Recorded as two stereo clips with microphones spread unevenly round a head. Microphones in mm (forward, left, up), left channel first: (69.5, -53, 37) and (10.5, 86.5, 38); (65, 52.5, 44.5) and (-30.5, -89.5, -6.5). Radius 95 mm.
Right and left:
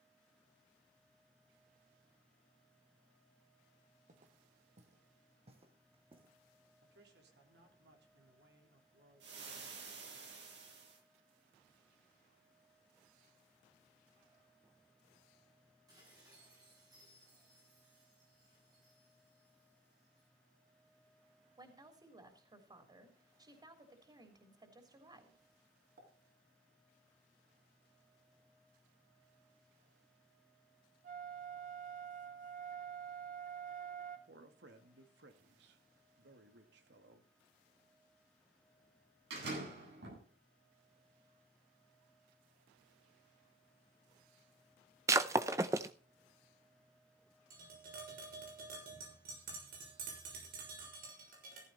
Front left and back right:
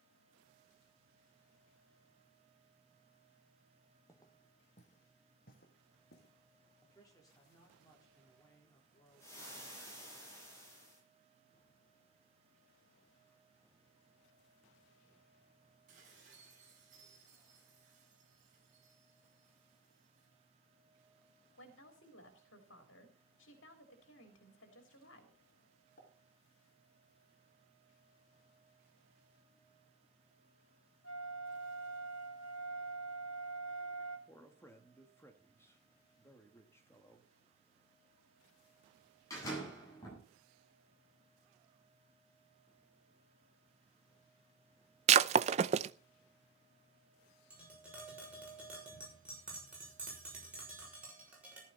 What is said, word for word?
Patricius had not much in the way of blood. When Elsie left her father, she found that the Carringtons had just arrived. For a friend of Freddie's, very rich fellow.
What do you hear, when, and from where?
4.1 s footsteps: 105° left, 1.9 m; by 6.3 s 60° left, 3.5 m
6.8 s a man speaking: 130° left, 4 m
9.2 s frying: 130° left, 7.5 m
15.9 s dishes clattering: 175° right, 8.5 m
21.6 s a woman speaking: 55° left, 3.5 m
26.0 s a pop: 90° left, 3.5 m
31.0 s a flute: 80° left, 2.5 m
34.3 s a man speaking: 130° left, 2 m
39.3 s a door slam: 130° left, 9.5 m
45.1 s breaking glass: 175° left, 0.5 m
47.5 s tapping: 155° left, 6.5 m